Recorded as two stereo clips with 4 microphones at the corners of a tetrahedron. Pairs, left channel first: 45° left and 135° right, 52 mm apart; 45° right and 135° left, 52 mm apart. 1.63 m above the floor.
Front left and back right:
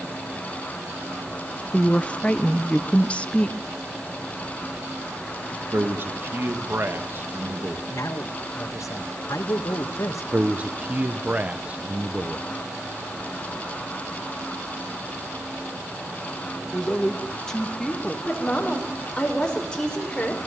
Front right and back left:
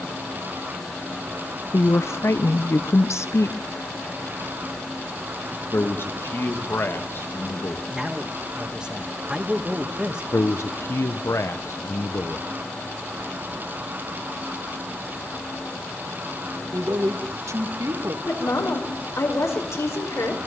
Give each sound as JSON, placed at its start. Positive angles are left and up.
{"t": 1.7, "sound": "a woman speaking", "azimuth_deg": -20, "distance_m": 1.1}
{"t": 5.7, "sound": "a man speaking", "azimuth_deg": -85, "distance_m": 2.0}
{"t": 7.9, "sound": "a man speaking", "azimuth_deg": 60, "distance_m": 2.0}
{"t": 10.3, "sound": "a man speaking", "azimuth_deg": -70, "distance_m": 1.1}
{"t": 16.7, "sound": "a woman speaking", "azimuth_deg": 125, "distance_m": 2.5}
{"t": 18.3, "sound": "a woman speaking", "azimuth_deg": -25, "distance_m": 5.0}